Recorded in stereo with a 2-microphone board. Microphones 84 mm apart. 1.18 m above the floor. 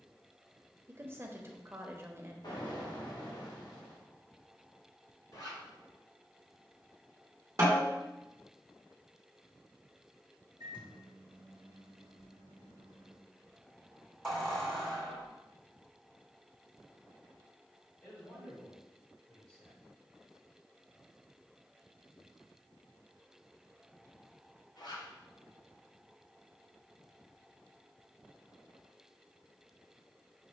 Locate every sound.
0.9 s a woman speaking: 30° right (ahead or behind), 0.8 m
2.4 s an explosion: 65° left (ahead or behind), 1.5 m
5.3 s a zipper: 55° left (ahead or behind), 1.4 m
7.6 s a snare drum: 40° right (ahead or behind), 1.5 m
10.6 s a microwave: 70° right (ahead or behind), 1.1 m
12.2 s a squeak: 5° left (ahead or behind), 2 m
18.0 s a man speaking: 20° left (ahead or behind), 2 m
24.8 s a zipper: 60° left (ahead or behind), 1.9 m